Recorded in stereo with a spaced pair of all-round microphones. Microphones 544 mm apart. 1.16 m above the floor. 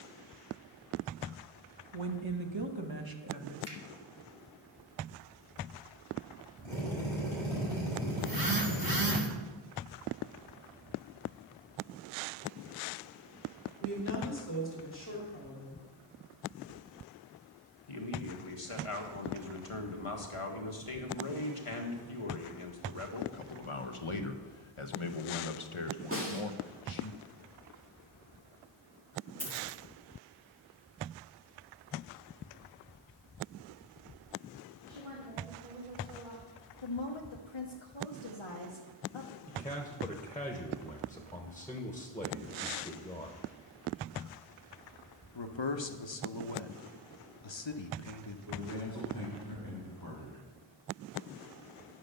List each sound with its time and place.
1.9 s a woman speaking: 70° right (ahead or behind), 1.1 m; by 3.5 s 30° right (ahead or behind), 1.4 m
3.6 s a finger snap: 25° right (ahead or behind), 2.5 m
6.7 s a drill: 65° right (ahead or behind), 6 m
8.2 s a phone buzzing: 40° right (ahead or behind), 1.1 m
13.8 s a woman speaking: 20° left (ahead or behind), 2.5 m
17.9 s a man speaking: 70° left (ahead or behind), 1.6 m
23.3 s a man speaking: 65° left (ahead or behind), 1.0 m
26.1 s a snare drum: 25° right (ahead or behind), 2 m
29.4 s a dropped coin: 15° right (ahead or behind), 4.5 m
34.9 s a woman speaking: 75° right (ahead or behind), 2.5 m
36.8 s a woman speaking: 60° left (ahead or behind), 1.1 m
39.5 s a man speaking: 5° left (ahead or behind), 1.2 m
45.4 s a man speaking: 55° left (ahead or behind), 0.9 m
48.5 s a man speaking: 40° right (ahead or behind), 3.5 m